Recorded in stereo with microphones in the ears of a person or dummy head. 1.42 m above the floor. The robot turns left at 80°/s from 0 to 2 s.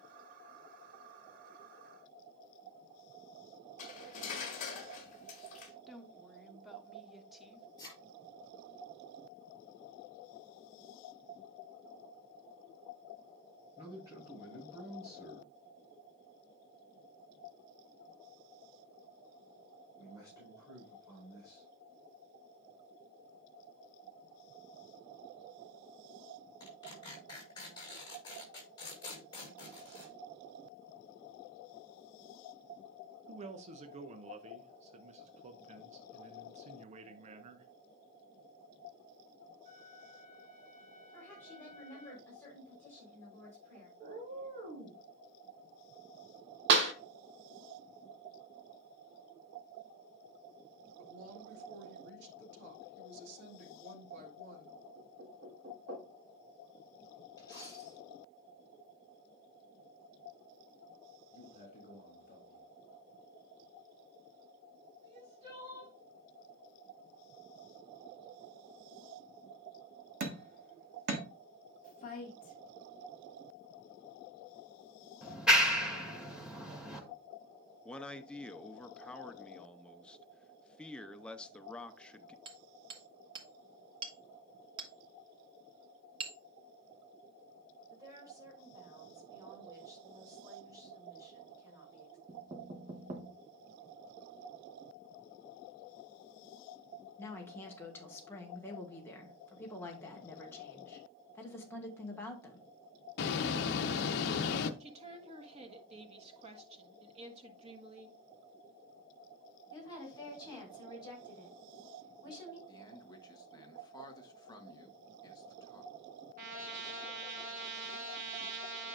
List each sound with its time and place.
3.8 s cutlery clinking: 50° left (ahead or behind), 1.8 m
5.9 s a woman speaking: 5° right (ahead or behind), 1.1 m
7.8 s a thud: 25° left (ahead or behind), 5.5 m
13.8 s a man speaking: 10° right (ahead or behind), 5 m
20.0 s a man speaking: 15° right (ahead or behind), 4.5 m
26.6 s tearing paper: 25° left (ahead or behind), 6 m
33.3 s a man speaking: 35° right (ahead or behind), 0.6 m
39.6 s a flute: 45° left (ahead or behind), 4 m
41.1 s a woman speaking: 15° left (ahead or behind), 4 m
44.0 s a cat meowing: 45° right (ahead or behind), 3 m
46.7 s a clap: 65° right (ahead or behind), 0.9 m
51.0 s a woman speaking: 60° right (ahead or behind), 2 m
55.0 s knocking: 80° right, 3.5 m
57.4 s a dropped coin: 20° left (ahead or behind), 5.5 m
61.3 s a man speaking: 50° left (ahead or behind), 3 m
65.0 s crying: 30° right (ahead or behind), 5 m
70.2 s hammering: 60° right (ahead or behind), 1.6 m
71.8 s a woman speaking: 45° left (ahead or behind), 1.4 m
75.2 s a clap: 5° right (ahead or behind), 1.5 m
77.8 s a man speaking: centre (ahead or behind), 0.6 m
82.5 s hammering: 30° right (ahead or behind), 1.4 m
87.9 s a woman speaking: 15° right (ahead or behind), 2.5 m
92.3 s knocking: 40° right (ahead or behind), 1.1 m
97.2 s a woman speaking: 15° left (ahead or behind), 1.6 m
103.2 s a bird: 60° left (ahead or behind), 0.7 m
104.8 s a woman speaking: 35° right (ahead or behind), 1.5 m
109.7 s a woman speaking: 20° left (ahead or behind), 4.5 m
112.7 s a man speaking: 25° left (ahead or behind), 1.1 m
116.4 s a trumpet: 50° right (ahead or behind), 1.6 m